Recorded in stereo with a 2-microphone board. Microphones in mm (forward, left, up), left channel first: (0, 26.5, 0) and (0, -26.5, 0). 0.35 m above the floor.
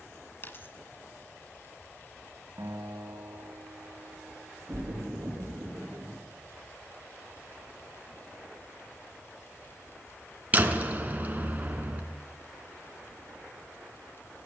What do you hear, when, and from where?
0.4 s a dropped coin: 40° left (ahead or behind), 1.9 m
2.6 s a guitar: 65° right (ahead or behind), 2.5 m
4.7 s a splash: 45° right (ahead or behind), 5 m
10.5 s a door slam: 30° right (ahead or behind), 3 m